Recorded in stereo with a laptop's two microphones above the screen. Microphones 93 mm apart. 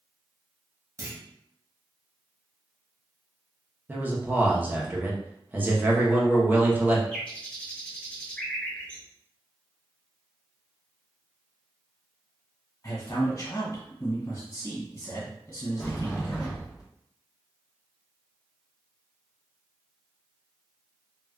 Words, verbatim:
There was a pause after it, as if everyone were willing to let... I have found a child whom you must see, he said, as soon as they came to him.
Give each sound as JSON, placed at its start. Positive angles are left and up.
{"t": 1.0, "sound": "a clunk", "side_deg": -30, "distance_m": 0.9}
{"t": 3.9, "sound": "a man speaking", "side_deg": -20, "distance_m": 0.6}
{"t": 7.1, "sound": "a bird", "side_deg": 10, "distance_m": 0.6}
{"t": 12.8, "sound": "a man speaking", "side_deg": 35, "distance_m": 1.3}
{"t": 15.8, "sound": "a sliding door", "side_deg": 35, "distance_m": 0.8}